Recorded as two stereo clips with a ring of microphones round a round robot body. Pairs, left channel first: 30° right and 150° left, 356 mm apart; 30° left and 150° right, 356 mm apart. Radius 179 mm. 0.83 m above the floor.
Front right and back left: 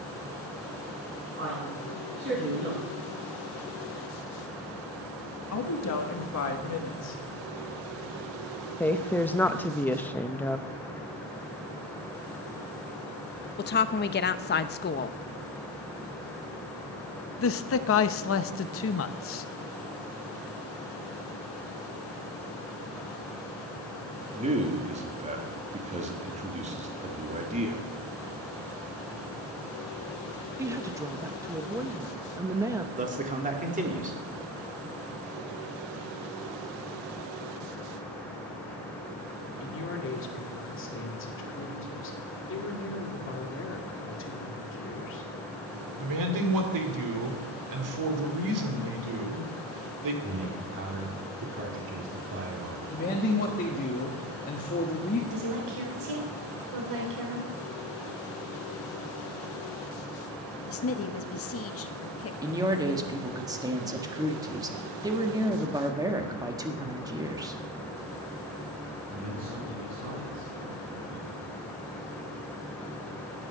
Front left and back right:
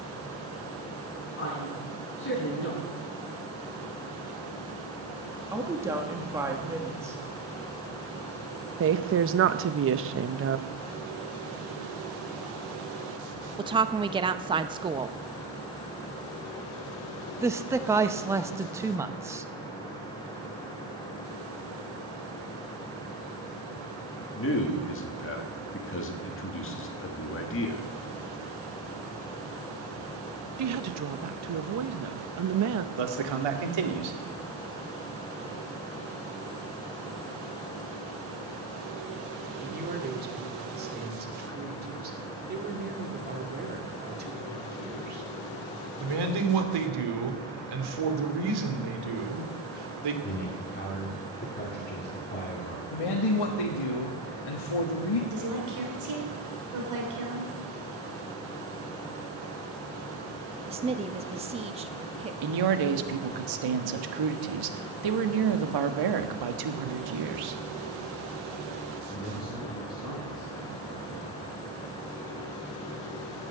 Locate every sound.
1.4 s a man speaking: 90° left, 7.5 m
5.5 s a woman speaking: 70° right, 1.7 m
8.8 s a woman speaking: 115° right, 0.7 m
13.6 s a woman speaking: 80° right, 0.6 m
17.4 s a man speaking: 70° right, 0.7 m
24.4 s a man speaking: 80° left, 1.9 m
30.6 s a woman speaking: 130° right, 0.7 m
33.0 s a man speaking: 140° right, 1.8 m
39.6 s a man speaking: 85° right, 2 m
46.0 s a man speaking: 175° right, 2.5 m
50.2 s a man speaking: 95° left, 2.0 m
52.9 s a man speaking: 35° left, 1.3 m
55.3 s a woman speaking: 170° left, 3 m
60.7 s a woman speaking: 80° right, 1.1 m
62.4 s a man speaking: 130° right, 1.4 m
69.1 s a man speaking: 120° left, 8.5 m